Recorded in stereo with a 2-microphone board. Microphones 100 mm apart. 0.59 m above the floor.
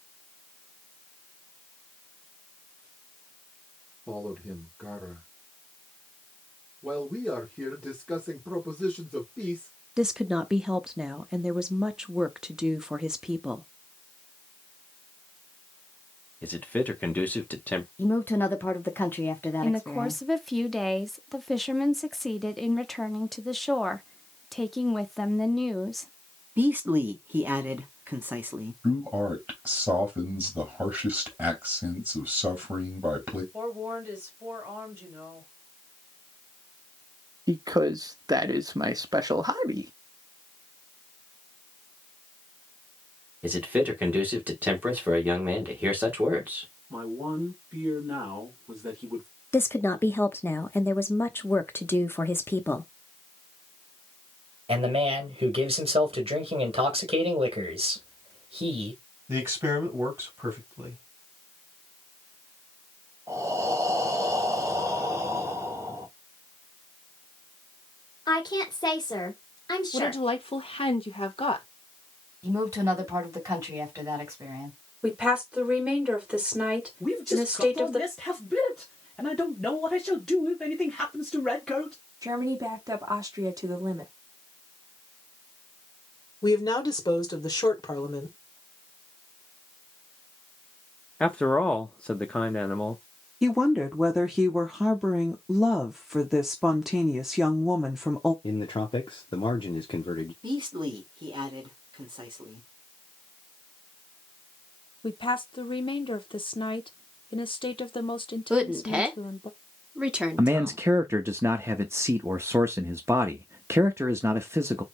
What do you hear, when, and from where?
4.1 s a man speaking: 10° right (ahead or behind), 1.9 m
10.0 s a woman speaking: 5° right (ahead or behind), 0.6 m
16.4 s a man speaking: 15° left (ahead or behind), 1.0 m
18.0 s a woman speaking: 20° left (ahead or behind), 0.8 m
19.6 s a woman speaking: centre (ahead or behind), 0.7 m
26.6 s a man speaking: 15° right (ahead or behind), 0.8 m
28.8 s a man speaking: 20° right (ahead or behind), 3 m
33.5 s a woman speaking: 25° right (ahead or behind), 3 m
37.5 s a man speaking: 35° right (ahead or behind), 0.7 m
43.4 s a man speaking: 15° right (ahead or behind), 1.8 m
46.9 s a man speaking: 30° right (ahead or behind), 2.5 m
49.5 s a woman speaking: 20° left (ahead or behind), 0.8 m
54.7 s a man speaking: 65° right (ahead or behind), 2 m
59.3 s a man speaking: 25° right (ahead or behind), 3 m
63.3 s breathing: 30° right (ahead or behind), 1.1 m
68.3 s a woman speaking: 40° left (ahead or behind), 1.7 m
69.9 s a woman speaking: 60° left (ahead or behind), 1.2 m
72.4 s a woman speaking: 30° right (ahead or behind), 3 m
75.0 s a woman speaking: 10° right (ahead or behind), 2.5 m
77.0 s a man speaking: 5° left (ahead or behind), 1.4 m
82.2 s a woman speaking: 30° right (ahead or behind), 1.3 m
86.4 s a woman speaking: 40° left (ahead or behind), 1.8 m
91.2 s a man speaking: 10° left (ahead or behind), 0.6 m
93.4 s a woman speaking: 5° right (ahead or behind), 0.8 m
98.4 s a man speaking: 50° left (ahead or behind), 0.9 m
100.4 s a man speaking: 50° right (ahead or behind), 2.0 m
105.0 s a woman speaking: 55° left (ahead or behind), 0.9 m
108.5 s a woman speaking: 10° right (ahead or behind), 1.1 m
110.4 s a man speaking: 25° right (ahead or behind), 0.6 m